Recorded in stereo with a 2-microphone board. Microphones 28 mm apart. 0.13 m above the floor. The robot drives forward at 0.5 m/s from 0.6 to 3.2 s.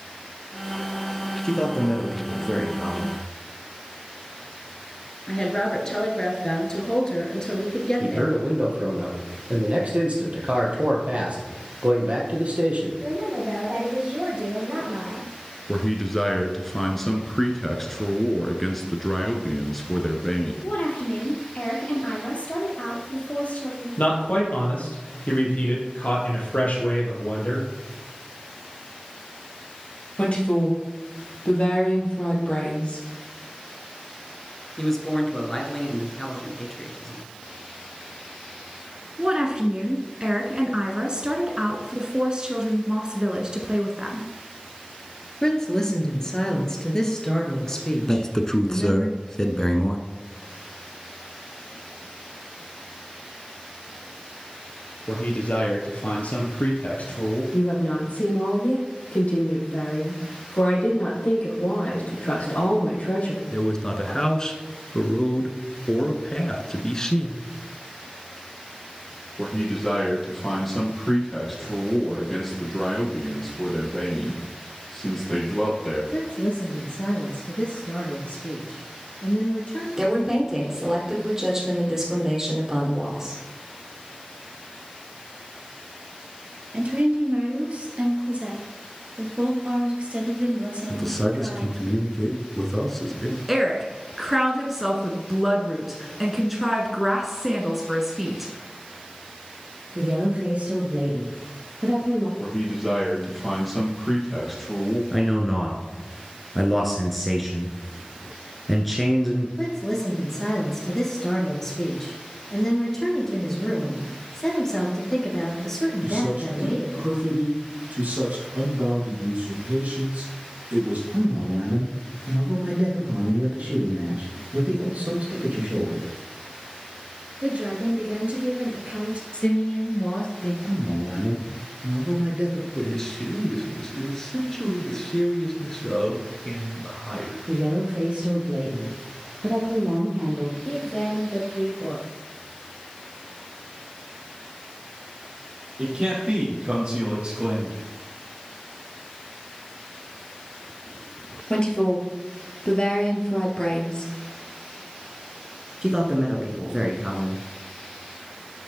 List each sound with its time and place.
1.4 s a man speaking: 20° left (ahead or behind), 2 m; by 3.2 s 15° left (ahead or behind), 3 m
5.3 s a woman speaking: 25° left (ahead or behind), 2.5 m
8.0 s a man speaking: 50° right (ahead or behind), 3.5 m
13.0 s a woman speaking: 40° right (ahead or behind), 5 m
15.7 s a man speaking: 5° left (ahead or behind), 1.4 m
20.6 s a woman speaking: 60° left (ahead or behind), 3 m
24.0 s a man speaking: 65° left (ahead or behind), 4 m
30.2 s a woman speaking: 45° left (ahead or behind), 4 m
34.8 s a man speaking: 10° left (ahead or behind), 2 m
39.2 s a woman speaking: 30° right (ahead or behind), 1.5 m
45.4 s a woman speaking: 20° left (ahead or behind), 2.5 m
48.1 s a man speaking: 20° left (ahead or behind), 1.0 m
55.1 s a man speaking: 60° left (ahead or behind), 2.5 m
57.5 s a woman speaking: 60° left (ahead or behind), 4.5 m
63.5 s a man speaking: 25° left (ahead or behind), 1.3 m
69.4 s a man speaking: 5° left (ahead or behind), 4.5 m
76.1 s a woman speaking: 60° left (ahead or behind), 5.5 m
80.0 s a woman speaking: 20° right (ahead or behind), 4.5 m
86.7 s a woman speaking: 50° right (ahead or behind), 2.5 m
90.9 s a man speaking: 5° left (ahead or behind), 1.9 m
93.5 s a woman speaking: 5° right (ahead or behind), 1.6 m
100.0 s a woman speaking: 55° right (ahead or behind), 2.5 m
102.4 s a man speaking: centre (ahead or behind), 4.5 m
105.1 s a man speaking: centre (ahead or behind), 1.5 m
109.6 s a woman speaking: 15° left (ahead or behind), 5.5 m
116.0 s a man speaking: 70° right (ahead or behind), 5 m
121.1 s a man speaking: 65° right (ahead or behind), 4.5 m
127.4 s a woman speaking: 55° right (ahead or behind), 2.5 m
129.3 s a woman speaking: 40° left (ahead or behind), 1.9 m
130.6 s a man speaking: 50° right (ahead or behind), 2.5 m
132.8 s a man speaking: 15° left (ahead or behind), 2.5 m
137.5 s a woman speaking: 55° right (ahead or behind), 2.5 m
140.7 s a woman speaking: 5° left (ahead or behind), 3 m
145.8 s a man speaking: 40° right (ahead or behind), 4.5 m
151.5 s a woman speaking: 35° left (ahead or behind), 3 m
155.8 s a man speaking: 25° right (ahead or behind), 1.4 m